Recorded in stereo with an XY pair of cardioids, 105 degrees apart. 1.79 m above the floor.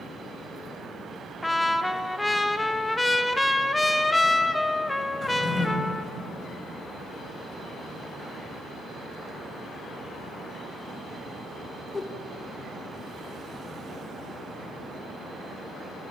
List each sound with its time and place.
1.4 s a trumpet: 10° left, 1.1 m
5.2 s a drawer: 35° left, 5 m
11.9 s a whoosh: 30° left, 2 m